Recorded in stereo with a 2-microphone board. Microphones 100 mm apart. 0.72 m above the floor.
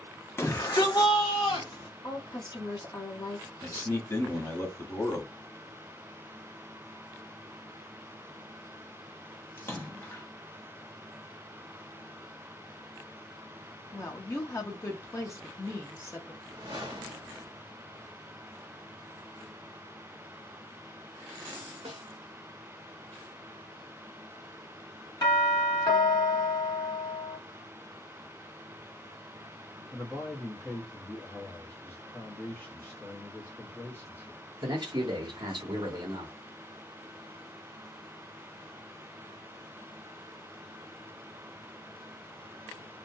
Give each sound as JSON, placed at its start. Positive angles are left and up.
{"t": 0.4, "sound": "a shout", "side_deg": 25, "distance_m": 0.7}
{"t": 2.0, "sound": "a woman speaking", "side_deg": 45, "distance_m": 1.0}
{"t": 3.6, "sound": "a man speaking", "side_deg": 30, "distance_m": 1.0}
{"t": 9.6, "sound": "a splash", "side_deg": 20, "distance_m": 0.7}
{"t": 13.9, "sound": "a woman speaking", "side_deg": 30, "distance_m": 0.6}
{"t": 16.4, "sound": "a whoosh", "side_deg": -45, "distance_m": 1.4}
{"t": 21.9, "sound": "a snare drum", "side_deg": -80, "distance_m": 0.8}
{"t": 25.2, "sound": "a doorbell", "side_deg": 45, "distance_m": 1.5}
{"t": 29.9, "sound": "a man speaking", "side_deg": 15, "distance_m": 1.1}
{"t": 34.6, "sound": "a man speaking", "side_deg": -50, "distance_m": 1.2}